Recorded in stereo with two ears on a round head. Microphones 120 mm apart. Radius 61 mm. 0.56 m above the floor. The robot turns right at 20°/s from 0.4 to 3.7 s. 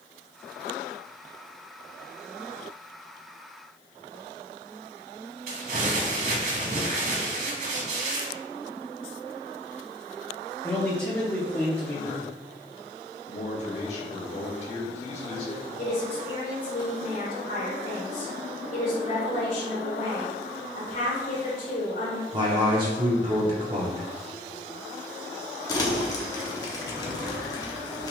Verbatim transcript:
And only timidly plead to be heard. For more information or to volunteer, please visit. It is experience leading man to higher things. It is the revelation of the way, a path hitherto un- My eyes flew toward the clock.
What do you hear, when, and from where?
5.5 s crumpling: 60° right (ahead or behind), 0.9 m
10.6 s a man speaking: 10° left (ahead or behind), 0.8 m
13.3 s a man speaking: 55° left (ahead or behind), 1.4 m
15.8 s a woman speaking: 65° left (ahead or behind), 1.7 m
22.3 s a man speaking: 35° right (ahead or behind), 1.7 m
25.7 s crumpling: 30° left (ahead or behind), 1.0 m